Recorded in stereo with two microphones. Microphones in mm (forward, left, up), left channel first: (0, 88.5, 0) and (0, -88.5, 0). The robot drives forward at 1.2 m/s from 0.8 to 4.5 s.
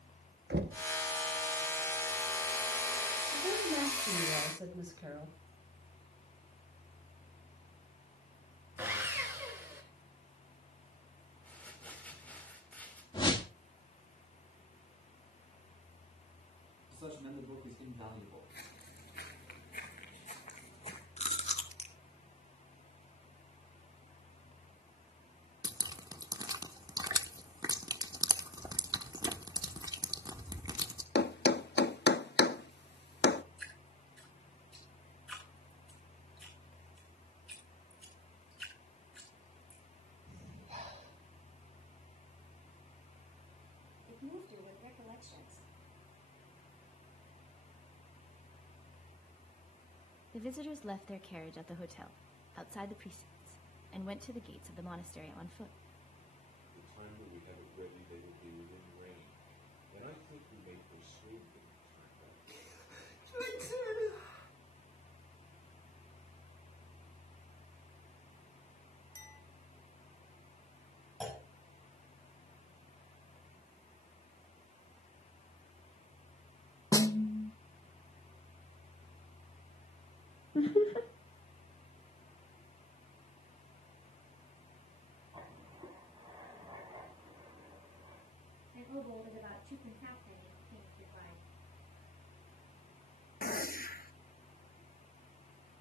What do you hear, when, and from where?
0.5 s knocking: 75° right (ahead or behind), 1.0 m; by 0.8 s 80° right, 1.0 m
3.3 s a woman speaking: 30° right (ahead or behind), 3 m; by 5.3 s 20° right (ahead or behind), 4.5 m
8.8 s sawing: 15° right (ahead or behind), 3 m
11.4 s crumpling: 10° left (ahead or behind), 3.5 m
13.1 s a whoosh: 25° left (ahead or behind), 1.5 m
16.9 s a man speaking: 30° right (ahead or behind), 8 m
18.5 s footsteps: 65° left (ahead or behind), 4.5 m; by 21.1 s 30° left (ahead or behind), 3 m
21.2 s chewing: 35° left (ahead or behind), 1.6 m
25.6 s dripping: 20° right (ahead or behind), 1.0 m
31.1 s a thud: 75° left (ahead or behind), 0.6 m
33.6 s dripping: centre (ahead or behind), 10 m
40.3 s breathing: 40° right (ahead or behind), 4.5 m
44.1 s a woman speaking: 40° right (ahead or behind), 6 m
50.3 s a woman speaking: 5° left (ahead or behind), 0.9 m
56.7 s a man speaking: 45° right (ahead or behind), 3 m
62.5 s a sneeze: 15° left (ahead or behind), 8.5 m
69.2 s a clink: 20° left (ahead or behind), 3.5 m
71.2 s a clunk: centre (ahead or behind), 5 m
76.9 s a snare drum: 20° left (ahead or behind), 0.6 m
80.5 s laughter: 35° left (ahead or behind), 0.7 m
85.3 s writing: 25° right (ahead or behind), 4 m
88.7 s a woman speaking: 50° right (ahead or behind), 7.5 m
93.4 s a gunshot: 55° left (ahead or behind), 0.7 m